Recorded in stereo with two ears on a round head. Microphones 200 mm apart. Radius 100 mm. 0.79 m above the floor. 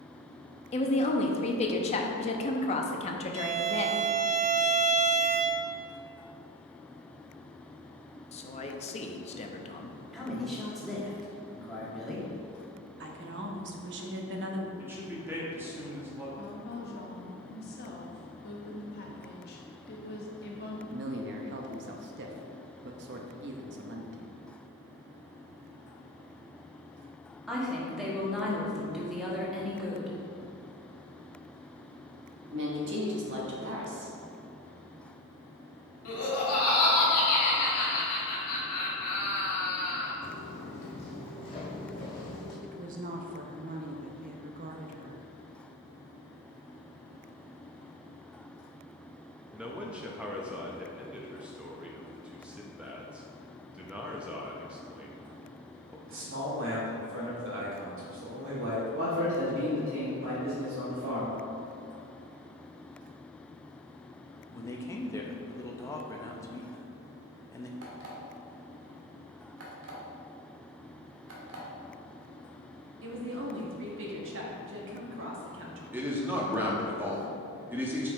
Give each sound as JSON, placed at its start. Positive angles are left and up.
{"t": 0.7, "sound": "a woman speaking", "side_deg": 30, "distance_m": 0.7}
{"t": 3.3, "sound": "a violin", "side_deg": -30, "distance_m": 0.5}
{"t": 8.3, "sound": "a man speaking", "side_deg": 30, "distance_m": 0.6}
{"t": 10.1, "sound": "a man speaking", "side_deg": 0, "distance_m": 1.5}
{"t": 13.0, "sound": "a woman speaking", "side_deg": -55, "distance_m": 0.9}
{"t": 14.8, "sound": "a man speaking", "side_deg": -10, "distance_m": 1.3}
{"t": 16.4, "sound": "a woman speaking", "side_deg": 45, "distance_m": 1.2}
{"t": 20.9, "sound": "a man speaking", "side_deg": -50, "distance_m": 0.6}
{"t": 27.5, "sound": "a woman speaking", "side_deg": 0, "distance_m": 1.4}
{"t": 32.5, "sound": "a woman speaking", "side_deg": -55, "distance_m": 1.5}
{"t": 36.0, "sound": "laughter", "side_deg": 75, "distance_m": 1.6}
{"t": 40.2, "sound": "footsteps", "side_deg": 40, "distance_m": 1.4}
{"t": 42.6, "sound": "a woman speaking", "side_deg": -35, "distance_m": 0.5}
{"t": 49.5, "sound": "a man speaking", "side_deg": -5, "distance_m": 0.6}
{"t": 56.1, "sound": "a man speaking", "side_deg": -60, "distance_m": 2.0}
{"t": 58.9, "sound": "a man speaking", "side_deg": -60, "distance_m": 2.0}
{"t": 64.5, "sound": "a man speaking", "side_deg": 15, "distance_m": 0.6}
{"t": 67.8, "sound": "an alarm clock", "side_deg": -65, "distance_m": 1.5}
{"t": 73.0, "sound": "a woman speaking", "side_deg": -60, "distance_m": 1.2}
{"t": 75.9, "sound": "a man speaking", "side_deg": -10, "distance_m": 1.0}